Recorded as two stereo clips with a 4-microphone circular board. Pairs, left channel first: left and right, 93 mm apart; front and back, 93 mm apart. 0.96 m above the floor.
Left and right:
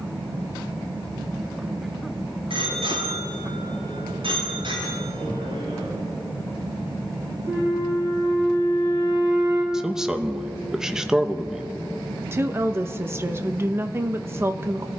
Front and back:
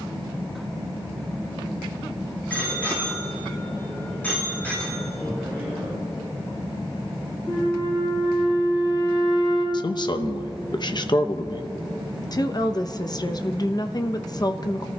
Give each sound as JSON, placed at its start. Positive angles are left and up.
{"t": 2.5, "sound": "a bicycle bell", "azimuth_deg": -75, "distance_m": 6.5}
{"t": 7.5, "sound": "a flute", "azimuth_deg": -35, "distance_m": 7.0}
{"t": 9.7, "sound": "a man speaking", "azimuth_deg": -10, "distance_m": 0.8}
{"t": 12.2, "sound": "a woman speaking", "azimuth_deg": -35, "distance_m": 0.7}